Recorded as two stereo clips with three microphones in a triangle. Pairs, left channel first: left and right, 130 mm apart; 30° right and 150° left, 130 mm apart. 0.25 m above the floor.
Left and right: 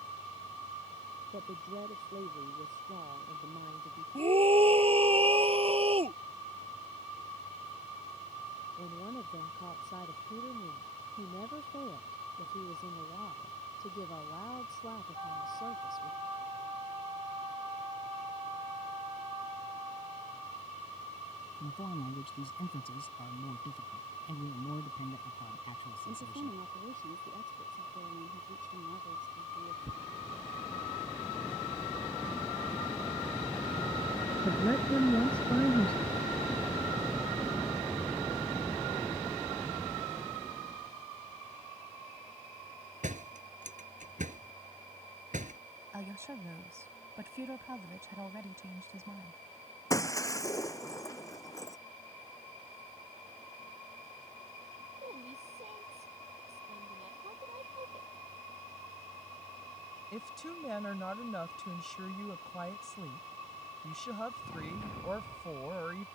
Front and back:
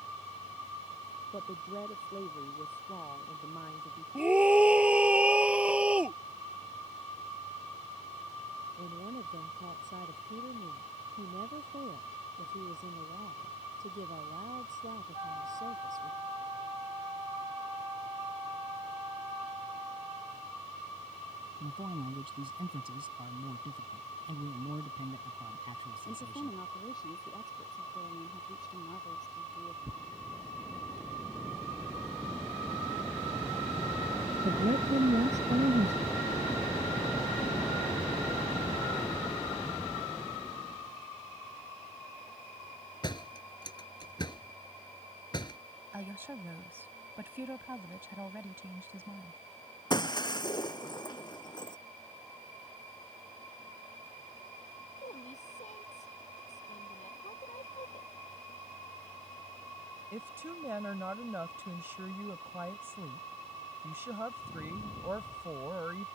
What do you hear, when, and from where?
1.3 s a woman speaking: 105° right
4.2 s a scream: 130° right
8.8 s a woman speaking: 150° left
15.1 s a flute: 145° right
21.6 s a man speaking: 120° left
26.1 s a woman speaking: 90° right
29.9 s tearing paper: 135° right
34.5 s a woman speaking: 170° left
43.0 s a door slam: 85° right
45.9 s a woman speaking: 145° right
49.9 s breaking glass: 25° left
55.0 s a woman speaking: 55° right
60.1 s a woman speaking: 170° left